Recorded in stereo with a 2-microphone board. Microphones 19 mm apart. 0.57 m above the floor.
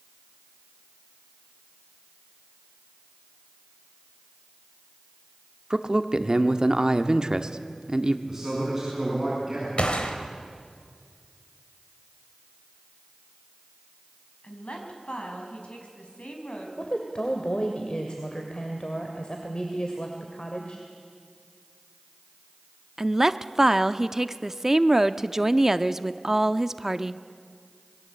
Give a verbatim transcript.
Brooke looked at him with an eye of interest, and even... So let's just go right again. And left file, he takes the same road... What a dull boy he is, muttered Pandora, as Epimetheus left the cottage. And left file, he takes the same road to join the others with all his party.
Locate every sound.
5.7 s a man speaking: 40° right (ahead or behind), 1.2 m
8.3 s a man speaking: 20° right (ahead or behind), 6 m
9.8 s a gunshot: 65° left (ahead or behind), 2.5 m
14.4 s a woman speaking: 70° left (ahead or behind), 4.5 m
16.8 s a woman speaking: 45° left (ahead or behind), 2.5 m
23.0 s a woman speaking: 20° right (ahead or behind), 0.7 m